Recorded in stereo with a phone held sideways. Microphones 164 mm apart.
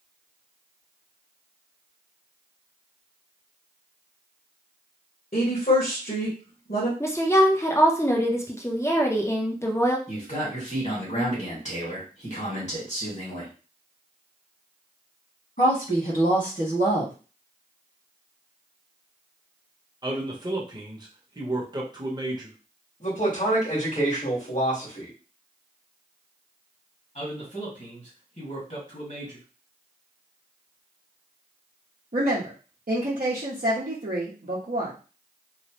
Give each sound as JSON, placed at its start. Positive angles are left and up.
{"t": 5.3, "sound": "a woman speaking", "side_deg": 65, "distance_m": 1.3}
{"t": 7.0, "sound": "a woman speaking", "side_deg": 20, "distance_m": 0.7}
{"t": 10.1, "sound": "a man speaking", "side_deg": 50, "distance_m": 1.8}
{"t": 15.6, "sound": "a woman speaking", "side_deg": 70, "distance_m": 1.4}
{"t": 20.0, "sound": "a man speaking", "side_deg": -25, "distance_m": 0.8}
{"t": 23.0, "sound": "a man speaking", "side_deg": 55, "distance_m": 1.6}
{"t": 27.1, "sound": "a man speaking", "side_deg": 55, "distance_m": 1.9}
{"t": 32.1, "sound": "a woman speaking", "side_deg": -60, "distance_m": 0.8}